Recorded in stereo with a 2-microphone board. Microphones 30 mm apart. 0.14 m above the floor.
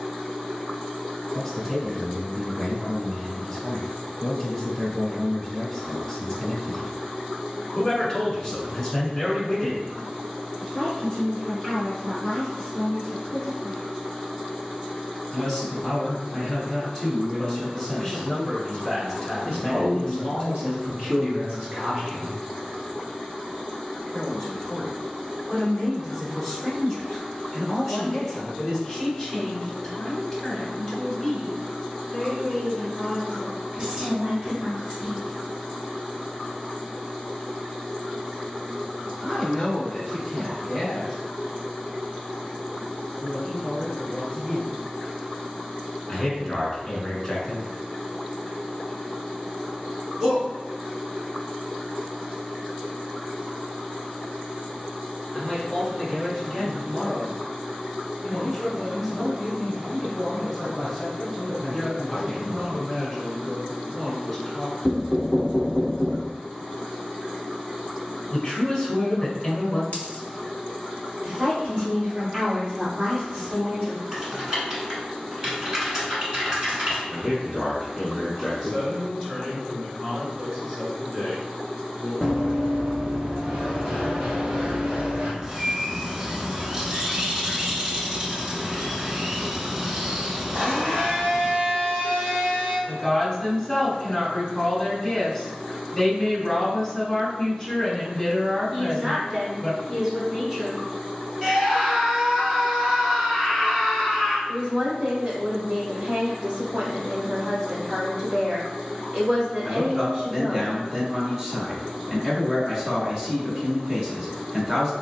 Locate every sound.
1.3 s a man speaking: 15° left (ahead or behind), 1.1 m
7.8 s a man speaking: 20° left (ahead or behind), 1.2 m
10.6 s a woman speaking: 10° left (ahead or behind), 1.6 m
15.3 s a man speaking: 10° left (ahead or behind), 1.2 m
17.4 s a man speaking: 20° left (ahead or behind), 1.3 m
19.4 s a man speaking: 40° right (ahead or behind), 1.5 m
24.1 s a man speaking: 5° right (ahead or behind), 1.7 m
27.8 s a woman speaking: 20° left (ahead or behind), 1.5 m
32.1 s a woman speaking: 20° right (ahead or behind), 1.4 m
33.7 s a woman speaking: 25° right (ahead or behind), 1.1 m
39.2 s a woman speaking: 5° left (ahead or behind), 1.6 m
43.2 s a woman speaking: 5° right (ahead or behind), 1.6 m
46.1 s a man speaking: 20° left (ahead or behind), 1.2 m
50.2 s a shout: 20° right (ahead or behind), 1.7 m
55.3 s a man speaking: 15° left (ahead or behind), 1.5 m
58.2 s a man speaking: 5° left (ahead or behind), 1.2 m
61.7 s a man speaking: 15° left (ahead or behind), 1.3 m
64.8 s knocking: 15° left (ahead or behind), 1.0 m
68.3 s a man speaking: 25° left (ahead or behind), 1.3 m
69.9 s a dropped coin: 50° left (ahead or behind), 0.7 m
71.2 s a woman speaking: 40° right (ahead or behind), 2.0 m
74.1 s typing on a keyboard: 20° right (ahead or behind), 1.2 m
77.1 s a man speaking: 5° left (ahead or behind), 1.2 m
78.6 s a man speaking: 15° right (ahead or behind), 2.0 m
82.2 s running footsteps: 5° right (ahead or behind), 0.7 m; by 85.3 s 40° right (ahead or behind), 2.5 m
85.4 s a bird: 20° right (ahead or behind), 0.6 m
90.5 s a blender: 60° right (ahead or behind), 1.3 m
92.9 s a woman speaking: 15° left (ahead or behind), 1.1 m
98.7 s a woman speaking: 20° right (ahead or behind), 1.2 m
101.4 s a scream: 20° right (ahead or behind), 1.2 m
104.5 s a woman speaking: 30° right (ahead or behind), 1.9 m
109.6 s a man speaking: 15° right (ahead or behind), 1.1 m